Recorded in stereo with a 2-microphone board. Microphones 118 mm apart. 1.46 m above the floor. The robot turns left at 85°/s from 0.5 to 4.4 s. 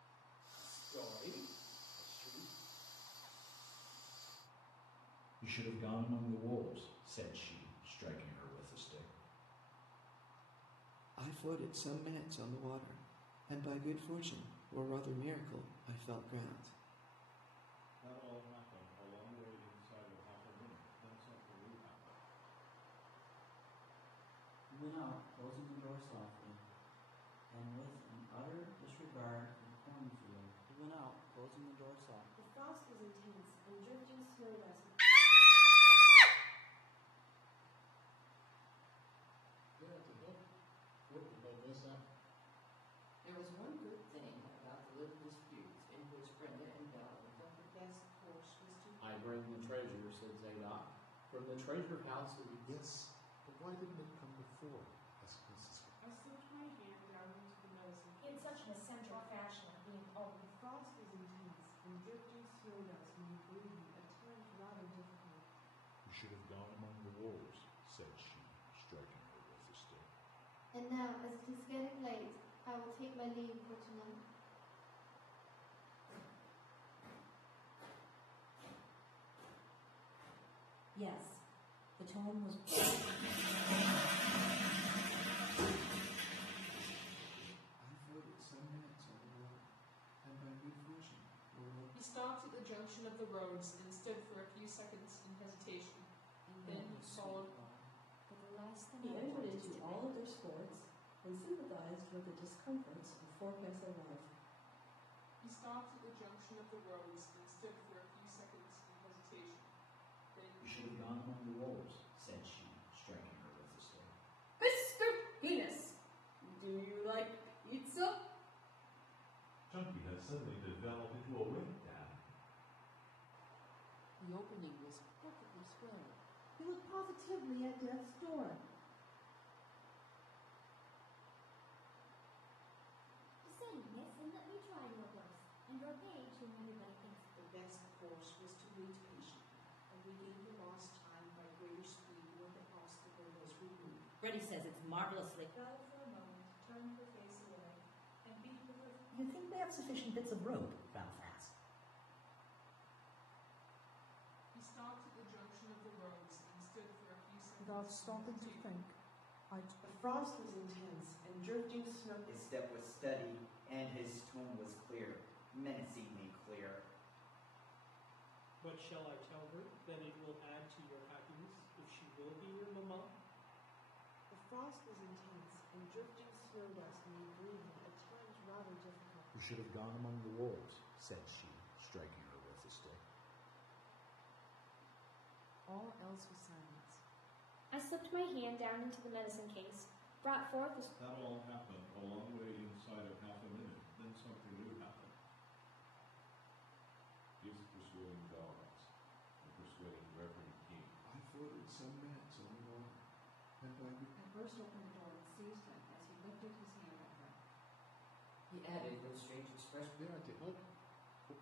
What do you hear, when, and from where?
0.5 s a man speaking: 140° left, 1.4 m; by 2.5 s 25° right, 1.4 m
5.4 s a man speaking: 70° left (ahead or behind), 1.7 m
11.2 s a man speaking: 55° right (ahead or behind), 0.5 m
18.0 s a man speaking: 65° right (ahead or behind), 2.0 m
24.7 s a man speaking: 90° left, 3 m
30.7 s a man speaking: 60° right (ahead or behind), 0.6 m
32.4 s a woman speaking: 80° right, 1.6 m
35.0 s a scream: 10° left (ahead or behind), 0.6 m
39.8 s a man speaking: 80° right, 2.5 m
43.2 s a woman speaking: 85° left, 2.5 m
47.6 s a woman speaking: 70° right (ahead or behind), 3.5 m
49.0 s a man speaking: 70° right (ahead or behind), 1.3 m
52.7 s a man speaking: 20° left (ahead or behind), 1.0 m
56.0 s a woman speaking: 75° right (ahead or behind), 1.5 m
58.2 s a woman speaking: 80° left, 2.5 m
60.4 s a woman speaking: 15° right (ahead or behind), 1.3 m
66.0 s a man speaking: 55° left (ahead or behind), 0.6 m
70.7 s a woman speaking: 45° left (ahead or behind), 2 m
76.1 s footsteps: 25° right (ahead or behind), 1.6 m; by 80.5 s 70° left (ahead or behind), 4 m
81.0 s a woman speaking: 55° right (ahead or behind), 1.3 m
82.7 s a toilet flushing: 75° right (ahead or behind), 0.9 m
87.8 s a man speaking: 35° right (ahead or behind), 3 m
92.0 s a woman speaking: 55° left (ahead or behind), 1.3 m
96.5 s a woman speaking: centre (ahead or behind), 0.9 m
99.0 s a woman speaking: 60° right (ahead or behind), 1.5 m
105.4 s a woman speaking: 50° right (ahead or behind), 1.6 m
110.6 s a man speaking: 25° left (ahead or behind), 2.5 m
114.6 s a shout: 25° right (ahead or behind), 1.0 m
119.7 s a man speaking: 50° left (ahead or behind), 2.5 m
124.2 s a woman speaking: 40° left (ahead or behind), 0.6 m
126.6 s a woman speaking: 25° left (ahead or behind), 0.8 m
133.4 s a woman speaking: 40° right (ahead or behind), 3 m
137.3 s a woman speaking: 80° right, 2.5 m
144.2 s a woman speaking: 80° right, 0.9 m
145.6 s a woman speaking: 75° left (ahead or behind), 2 m
149.1 s a man speaking: 15° right (ahead or behind), 1.1 m
154.5 s a woman speaking: 35° left (ahead or behind), 2.5 m
157.6 s a woman speaking: 30° left (ahead or behind), 0.6 m
159.8 s a woman speaking: 10° left (ahead or behind), 2 m
162.3 s a man speaking: 10° right (ahead or behind), 1.4 m
168.6 s a woman speaking: 65° left (ahead or behind), 1.2 m
174.3 s a woman speaking: 65° left (ahead or behind), 0.9 m
179.3 s a man speaking: 30° right (ahead or behind), 0.5 m
185.7 s a woman speaking: 25° right (ahead or behind), 0.6 m
187.7 s a woman speaking: 65° right (ahead or behind), 0.7 m
191.0 s a man speaking: 80° right, 3 m
197.4 s a man speaking: 85° right, 3 m
201.0 s a man speaking: 75° right (ahead or behind), 1.1 m
204.2 s a woman speaking: 40° right (ahead or behind), 2.5 m
208.5 s a man speaking: 85° left, 2 m
210.0 s a man speaking: 10° left (ahead or behind), 0.8 m